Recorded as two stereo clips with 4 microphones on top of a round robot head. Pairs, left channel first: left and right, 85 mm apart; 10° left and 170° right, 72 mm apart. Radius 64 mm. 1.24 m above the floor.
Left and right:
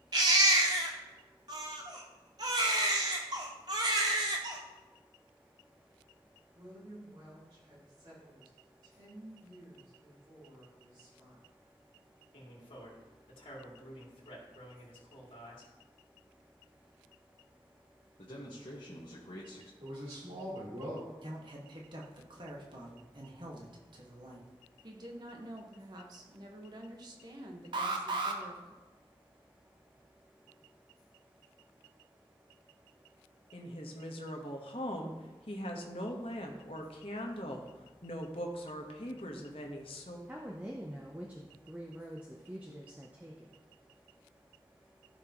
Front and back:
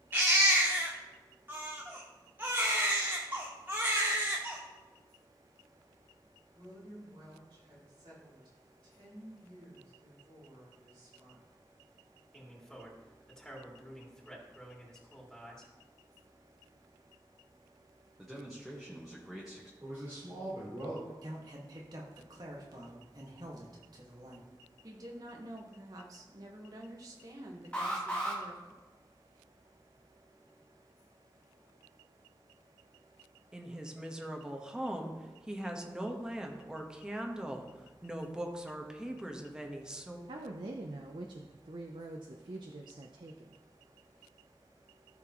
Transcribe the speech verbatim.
William Welch had settled ten years before his spine. He leaned forward, a terrible brooding threat growing in his cold eyes. The demonstration was a great success. It was a small but well. Doubt had picked up the claret bottle and held it to the light. He did not know, perhaps, never would understand the ghastly horror. In his miserable home, he has no lamp or candle, no books or papers of any sort. How were they to know which of the three roads the fugitives had taken?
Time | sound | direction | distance
0.1 | a baby crying | 105° right | 0.9 m
6.5 | a woman speaking | 135° right | 4.5 m
12.3 | a man speaking | 90° left | 3 m
18.2 | a man speaking | 100° left | 1.5 m
19.8 | a man speaking | 105° right | 3 m
21.2 | a man speaking | 125° right | 1.6 m
24.8 | a woman speaking | 130° right | 1.3 m
27.7 | an alarm | 70° right | 1.0 m
33.5 | a woman speaking | 110° left | 1.2 m
40.3 | a woman speaking | 165° right | 0.7 m